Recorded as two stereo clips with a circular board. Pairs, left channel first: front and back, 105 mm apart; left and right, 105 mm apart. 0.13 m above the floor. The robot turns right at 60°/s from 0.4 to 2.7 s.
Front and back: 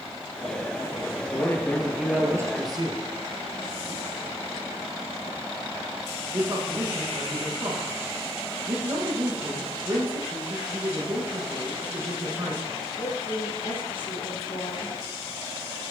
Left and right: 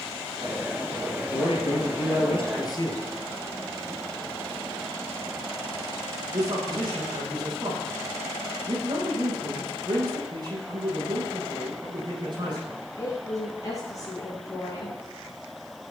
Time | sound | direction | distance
1.3 | a man speaking | 55° left | 3 m
6.3 | a man speaking | 135° right | 6 m
13.0 | a woman speaking | 35° left | 3 m